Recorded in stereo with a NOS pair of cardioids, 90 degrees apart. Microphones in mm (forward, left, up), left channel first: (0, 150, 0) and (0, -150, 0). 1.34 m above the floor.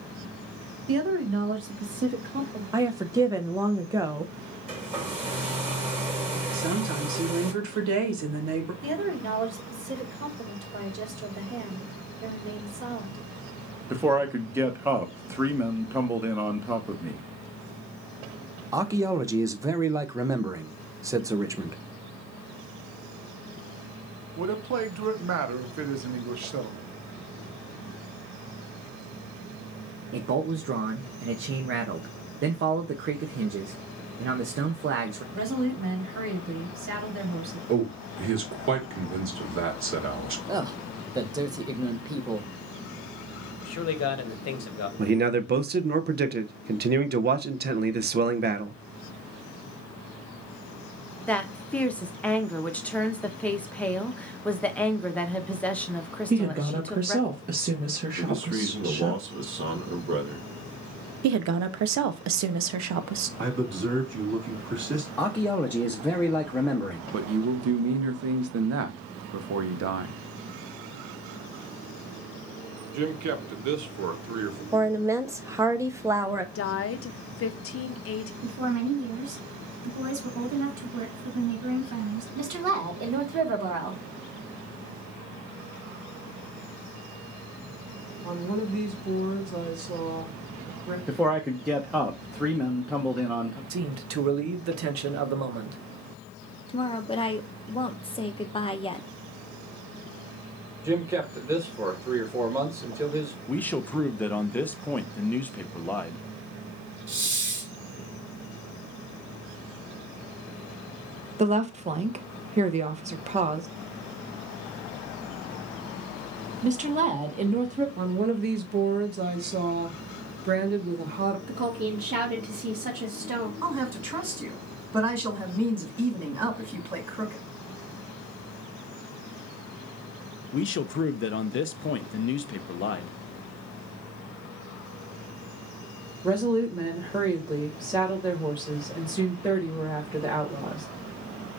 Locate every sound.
0.9 s a woman speaking: 50° right, 0.9 m; by 2.6 s 35° right, 2 m
2.7 s a woman speaking: 10° right, 0.7 m
4.7 s a hair dryer: 20° right, 2 m
6.5 s a woman speaking: 65° right, 1.6 m
8.8 s a woman speaking: 40° right, 2 m
13.9 s a man speaking: 10° right, 1.0 m
18.7 s a man speaking: 10° right, 0.6 m
24.4 s a man speaking: 65° right, 1.1 m
30.1 s a man speaking: 45° right, 0.7 m
35.3 s a woman speaking: 45° right, 2 m
37.7 s a man speaking: 45° right, 1.9 m
40.5 s a man speaking: 15° right, 0.8 m
43.6 s a man speaking: 60° left, 1.1 m
45.0 s a man speaking: 35° right, 0.7 m
51.3 s a woman speaking: 5° left, 1.0 m
56.3 s a woman speaking: 30° right, 1.1 m
58.2 s a man speaking: 45° right, 1.3 m
61.2 s a woman speaking: 65° right, 0.8 m
63.4 s a man speaking: 40° right, 2 m
65.2 s a man speaking: 5° left, 0.8 m
67.1 s a man speaking: 50° right, 1.0 m
72.9 s a man speaking: 70° right, 1.2 m
74.7 s a woman speaking: 10° right, 0.9 m
76.5 s a woman speaking: 50° left, 0.8 m
78.4 s a woman speaking: 65° right, 2.5 m
82.3 s a woman speaking: 65° right, 2 m
88.2 s a woman speaking: 60° right, 2 m
91.1 s a man speaking: straight ahead, 0.8 m
93.7 s a man speaking: 65° right, 1.0 m
96.7 s a woman speaking: 20° left, 0.8 m
100.8 s a man speaking: 10° right, 1.6 m
103.5 s a man speaking: 5° left, 0.7 m
107.1 s a hiss: 40° right, 2 m
111.4 s a woman speaking: 20° right, 0.8 m
116.6 s a woman speaking: 25° right, 1.4 m
118.0 s a woman speaking: 35° right, 1.2 m
121.5 s a woman speaking: 25° right, 1.8 m
123.6 s a woman speaking: 15° right, 2.5 m
130.5 s a man speaking: 40° left, 0.5 m
136.2 s a woman speaking: 10° right, 1.6 m